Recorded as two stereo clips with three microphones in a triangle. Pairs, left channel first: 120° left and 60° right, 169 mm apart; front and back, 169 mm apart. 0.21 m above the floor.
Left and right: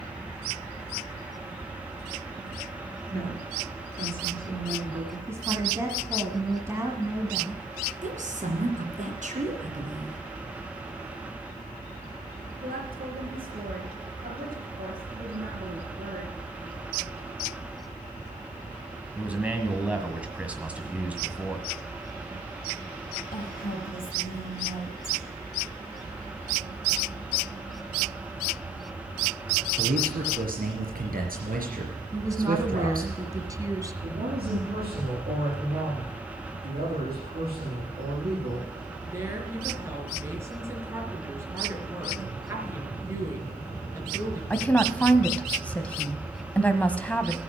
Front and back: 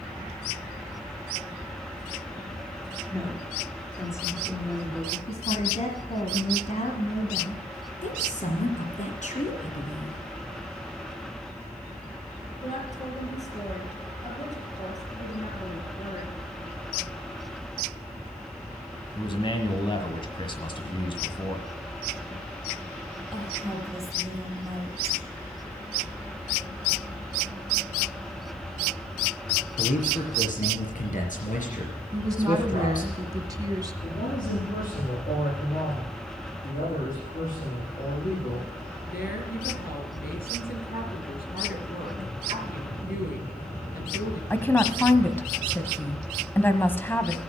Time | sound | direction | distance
3.1 | a woman speaking | 70° right | 3 m
5.3 | a woman speaking | 5° left | 1.6 m
8.0 | a woman speaking | 30° right | 3 m
12.6 | a woman speaking | 45° right | 3.5 m
19.1 | a man speaking | 15° left | 1.9 m
23.3 | a woman speaking | 90° left | 4.5 m
29.8 | a man speaking | 35° right | 3.5 m
32.1 | a woman speaking | 120° right | 1.4 m
34.0 | a woman speaking | 35° right | 8 m
39.1 | a woman speaking | 15° left | 4 m
44.5 | a woman speaking | 55° left | 1.0 m